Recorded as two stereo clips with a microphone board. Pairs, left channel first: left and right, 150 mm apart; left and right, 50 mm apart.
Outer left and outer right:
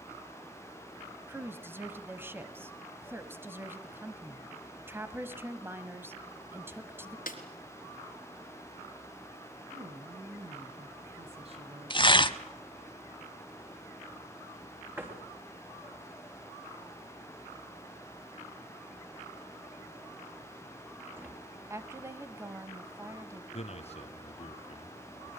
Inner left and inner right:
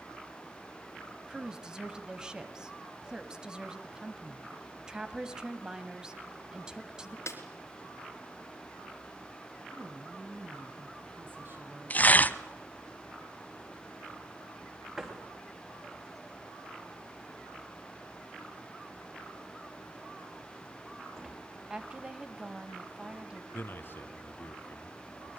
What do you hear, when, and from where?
1.3 s a woman speaking: 15° right (ahead or behind), 1.6 m
7.3 s a snare drum: 65° left (ahead or behind), 3.5 m
9.7 s a woman speaking: 45° right (ahead or behind), 3 m
11.9 s tearing paper: 35° left (ahead or behind), 0.9 m
15.0 s a door slam: 15° right (ahead or behind), 3.5 m
21.7 s a woman speaking: 20° right (ahead or behind), 1.3 m
23.5 s a man speaking: 45° left (ahead or behind), 1.7 m